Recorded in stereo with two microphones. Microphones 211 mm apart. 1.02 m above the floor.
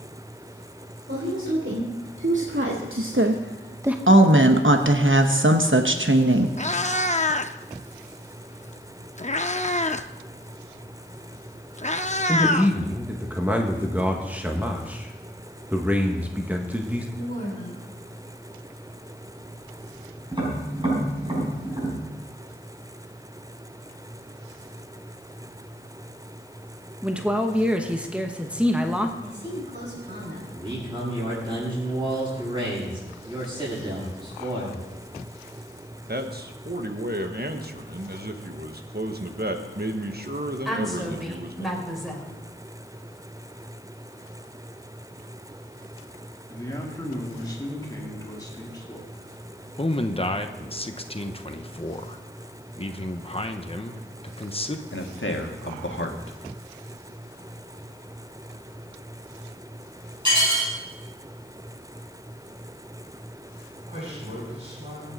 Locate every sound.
1.1 s a woman speaking: 65° right (ahead or behind), 3.5 m; by 4.0 s 5° right (ahead or behind), 0.7 m
4.1 s a woman speaking: 70° right (ahead or behind), 0.9 m
6.6 s a cat meowing: 35° left (ahead or behind), 0.6 m
12.3 s a man speaking: 10° right (ahead or behind), 1.4 m
17.1 s a woman speaking: 25° left (ahead or behind), 5.5 m
20.3 s tapping: 25° right (ahead or behind), 5 m
27.0 s a man speaking: 5° right (ahead or behind), 1.0 m
29.2 s a woman speaking: 55° right (ahead or behind), 8 m
30.5 s a man speaking: 25° right (ahead or behind), 7 m
36.1 s a man speaking: 50° right (ahead or behind), 1.2 m
40.6 s a woman speaking: centre (ahead or behind), 4 m
46.5 s a man speaking: 20° left (ahead or behind), 3 m
49.8 s a man speaking: 30° left (ahead or behind), 0.9 m
54.9 s a man speaking: 70° left (ahead or behind), 1.7 m
60.2 s dishes clattering: 25° right (ahead or behind), 7 m
63.9 s a man speaking: 30° right (ahead or behind), 9.5 m